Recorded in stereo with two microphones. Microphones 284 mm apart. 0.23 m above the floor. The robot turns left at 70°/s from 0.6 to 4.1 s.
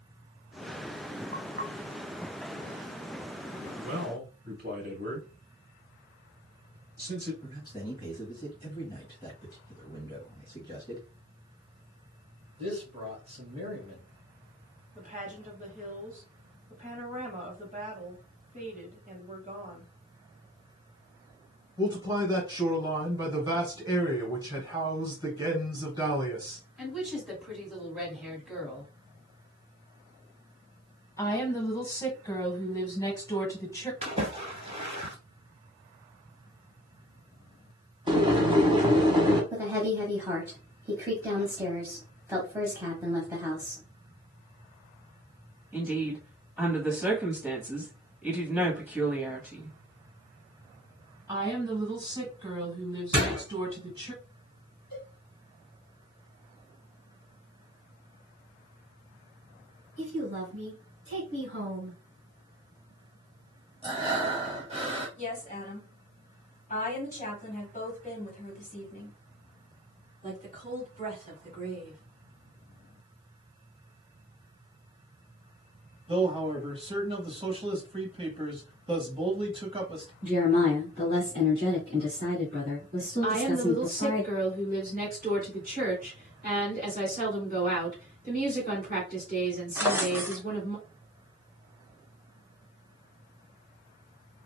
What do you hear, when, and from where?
1.3 s knocking: 30° left (ahead or behind), 0.9 m; by 1.7 s 40° left (ahead or behind), 0.9 m
3.8 s a man speaking: 15° right (ahead or behind), 2.5 m; by 7.3 s 40° right (ahead or behind), 2.5 m
7.4 s a man speaking: 15° left (ahead or behind), 1.6 m
12.6 s a man speaking: 20° right (ahead or behind), 2 m
14.9 s a woman speaking: 30° right (ahead or behind), 1.1 m
21.8 s a man speaking: 15° right (ahead or behind), 1.8 m
26.8 s a woman speaking: 5° right (ahead or behind), 1.5 m
31.2 s a woman speaking: 10° left (ahead or behind), 1.3 m
34.0 s a splash: 25° right (ahead or behind), 1.1 m
38.1 s boiling: 20° right (ahead or behind), 0.8 m
39.5 s a woman speaking: 10° right (ahead or behind), 1.0 m
45.7 s a woman speaking: 5° right (ahead or behind), 1.0 m
51.3 s a woman speaking: 15° right (ahead or behind), 1.8 m
53.1 s a door slam: 40° right (ahead or behind), 2 m
54.9 s a cowbell: 40° left (ahead or behind), 1.2 m
60.0 s a woman speaking: 45° right (ahead or behind), 1.9 m
63.8 s breathing: 20° right (ahead or behind), 1.2 m
65.2 s a woman speaking: 30° left (ahead or behind), 1.4 m
70.2 s a woman speaking: 30° right (ahead or behind), 2 m
76.1 s a man speaking: 20° right (ahead or behind), 0.9 m
80.2 s a woman speaking: 40° right (ahead or behind), 1.8 m
83.2 s a woman speaking: 30° right (ahead or behind), 2 m
89.8 s a drawer: 10° right (ahead or behind), 0.5 m